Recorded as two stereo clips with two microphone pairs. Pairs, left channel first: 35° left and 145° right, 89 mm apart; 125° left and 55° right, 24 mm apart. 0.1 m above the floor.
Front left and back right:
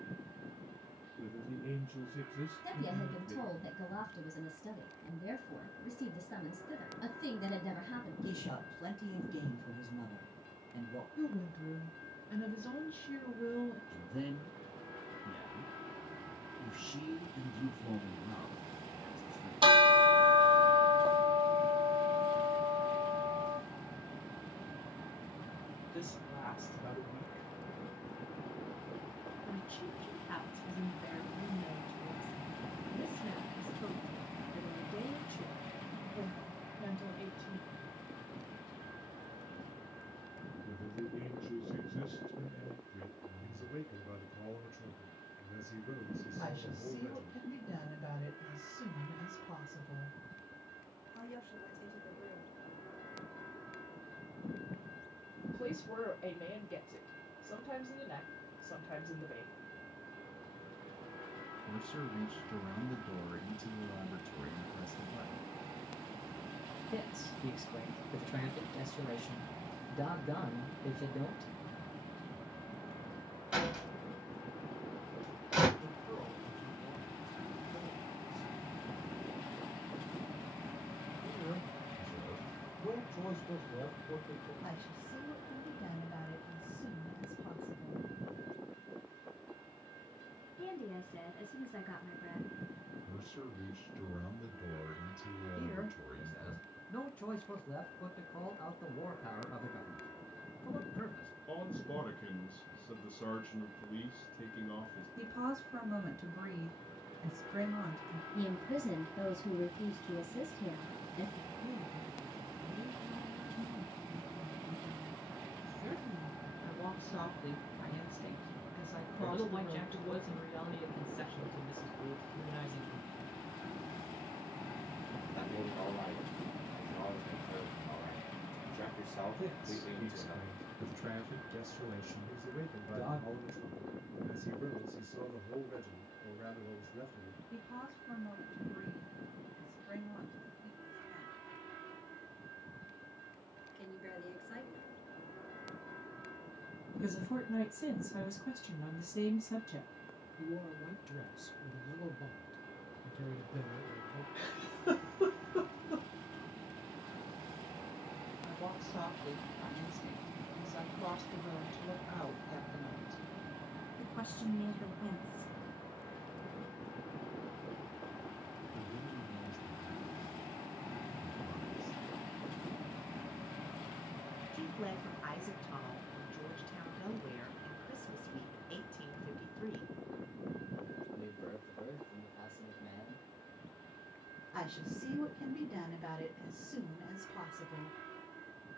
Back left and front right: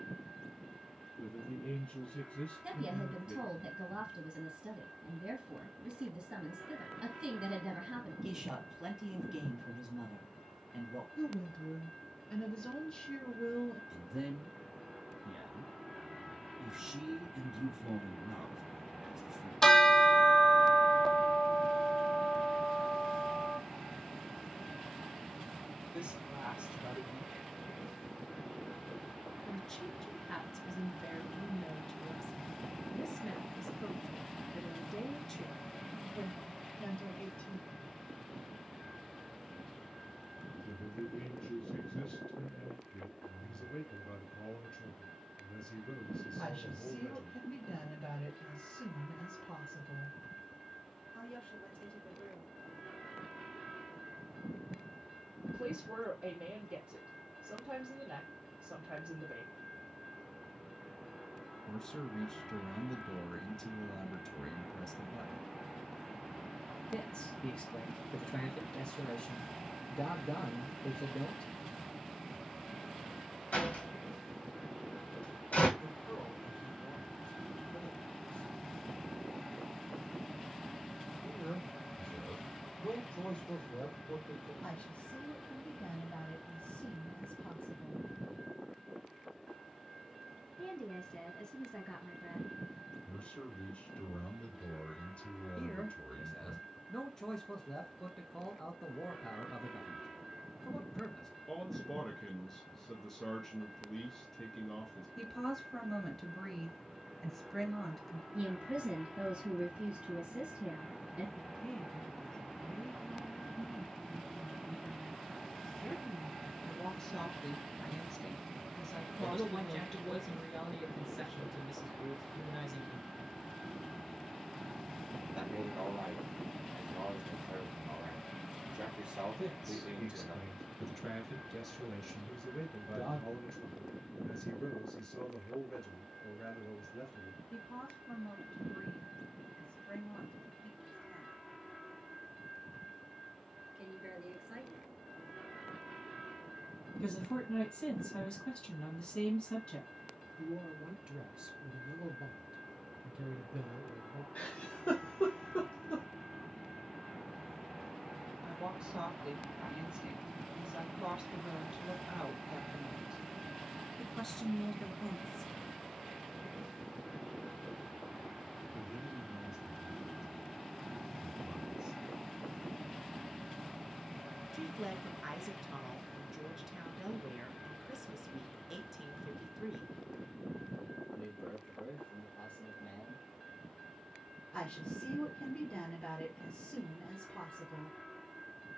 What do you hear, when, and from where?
1.2 s a man speaking: 150° left, 2 m
2.6 s a woman speaking: 5° right, 3 m
8.2 s a man speaking: 10° left, 2 m
11.2 s a woman speaking: 90° left, 1.6 m
13.9 s a man speaking: 75° right, 1.1 m
19.6 s a bell: 160° right, 0.6 m
25.9 s a woman speaking: 35° right, 2.5 m
29.5 s a woman speaking: 75° left, 1.3 m
35.9 s a woman speaking: 105° left, 3 m
40.6 s a man speaking: 130° left, 1.6 m
43.4 s a man speaking: 170° left, 1.5 m
46.4 s a woman speaking: 80° left, 2.5 m
51.1 s a woman speaking: 90° left, 3 m
55.4 s a woman speaking: 30° right, 2.5 m
61.7 s a man speaking: 90° left, 1.1 m
66.9 s a man speaking: 105° left, 1.9 m
73.5 s a door slam: 135° left, 3 m
75.8 s a man speaking: 125° left, 3 m
81.2 s a man speaking: 90° left, 3.5 m
84.6 s a woman speaking: 95° left, 3.5 m
90.6 s a woman speaking: 90° left, 1.4 m
93.0 s a man speaking: 135° left, 3 m
95.6 s a man speaking: 80° left, 1.2 m
101.5 s a man speaking: 65° left, 1.2 m
105.2 s a woman speaking: 155° right, 1.3 m
108.3 s a woman speaking: 15° right, 2 m
111.4 s a woman speaking: 170° left, 1.9 m
116.6 s a woman speaking: 70° left, 1.6 m
119.2 s a man speaking: 45° left, 1.1 m
125.3 s a man speaking: 25° right, 2.5 m
129.4 s a man speaking: 160° right, 1.5 m
132.3 s a man speaking: straight behind, 1.5 m
137.5 s a woman speaking: 145° left, 2.5 m
143.8 s a woman speaking: 50° right, 1.3 m
146.9 s a woman speaking: 85° left, 3 m
150.4 s a man speaking: 55° right, 1.4 m
154.3 s a giggle: 105° left, 1.7 m
158.4 s a woman speaking: 10° right, 3 m
164.0 s a woman speaking: 65° left, 1.1 m
168.7 s a man speaking: 5° left, 3 m
174.5 s a woman speaking: 15° right, 1.2 m
181.1 s a man speaking: 90° left, 3 m
184.5 s a woman speaking: 140° left, 2 m